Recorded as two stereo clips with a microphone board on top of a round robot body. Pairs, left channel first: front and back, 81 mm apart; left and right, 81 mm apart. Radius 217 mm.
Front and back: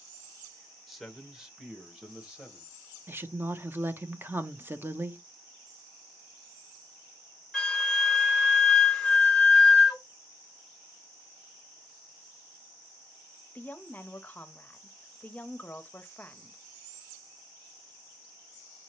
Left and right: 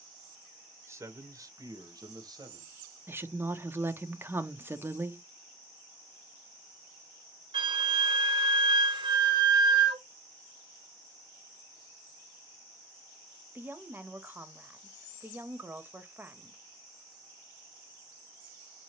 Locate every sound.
0.9 s a man speaking: 90° right, 1.1 m; by 2.7 s 105° right, 1.7 m
3.1 s a woman speaking: 135° right, 0.8 m
7.5 s a flute: 80° right, 0.6 m
13.6 s a woman speaking: 50° right, 0.9 m